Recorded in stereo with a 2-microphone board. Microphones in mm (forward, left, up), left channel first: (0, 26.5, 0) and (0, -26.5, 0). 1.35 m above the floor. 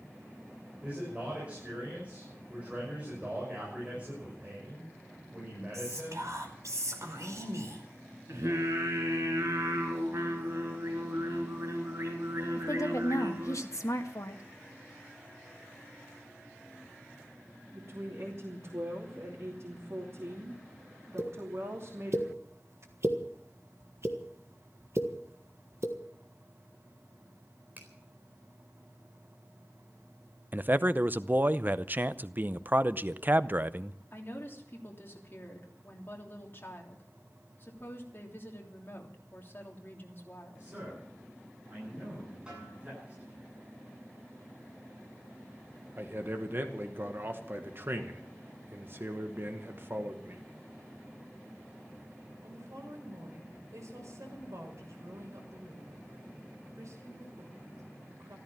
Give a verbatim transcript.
Is it not experience which renders the dog apprehensive of pain when you medicine? Stop screaming. They give it no. He should smart for it. Between eighteen twelve and eighteen fourteen, Doctor Wells made And if ever there was a boy who had a chance of being a prodigy at cab driving, I noticed people disappeared when but a little child. Supposed they visited remote or settled regions wild. Sir, I know that. I had evidently got off by the train, and Sailor Ben had followed me. On the following morning, they saw seven barges rowing up the river, bristling with water, crackling.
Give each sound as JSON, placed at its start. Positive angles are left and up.
{"t": 0.8, "sound": "a man speaking", "side_deg": -25, "distance_m": 7.0}
{"t": 5.7, "sound": "whispering", "side_deg": -75, "distance_m": 5.0}
{"t": 8.3, "sound": "singing", "side_deg": -70, "distance_m": 3.5}
{"t": 12.6, "sound": "a woman speaking", "side_deg": 85, "distance_m": 1.6}
{"t": 17.7, "sound": "a woman speaking", "side_deg": -65, "distance_m": 3.0}
{"t": 21.2, "sound": "a pop", "side_deg": -60, "distance_m": 1.6}
{"t": 27.8, "sound": "a finger snap", "side_deg": -35, "distance_m": 4.0}
{"t": 30.5, "sound": "a man speaking", "side_deg": -40, "distance_m": 0.6}
{"t": 34.1, "sound": "a woman speaking", "side_deg": 45, "distance_m": 3.5}
{"t": 40.6, "sound": "a man speaking", "side_deg": -20, "distance_m": 9.0}
{"t": 42.5, "sound": "a snare drum", "side_deg": -15, "distance_m": 9.0}
{"t": 46.0, "sound": "a man speaking", "side_deg": -45, "distance_m": 1.6}
{"t": 52.4, "sound": "a woman speaking", "side_deg": -75, "distance_m": 5.0}